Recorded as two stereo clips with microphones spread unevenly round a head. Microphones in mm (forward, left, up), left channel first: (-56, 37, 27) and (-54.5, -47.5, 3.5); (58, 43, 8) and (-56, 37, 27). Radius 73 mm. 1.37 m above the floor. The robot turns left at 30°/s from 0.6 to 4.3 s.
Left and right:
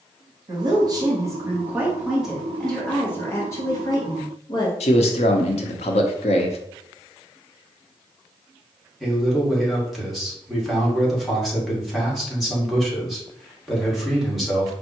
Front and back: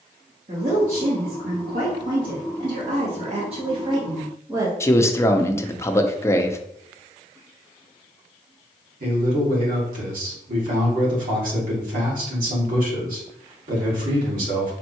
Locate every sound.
0.5 s a woman speaking: 125° right, 1.8 m; by 4.7 s 125° left, 1.8 m
4.8 s a man speaking: 70° left, 0.8 m
9.0 s a man speaking: straight behind, 2.5 m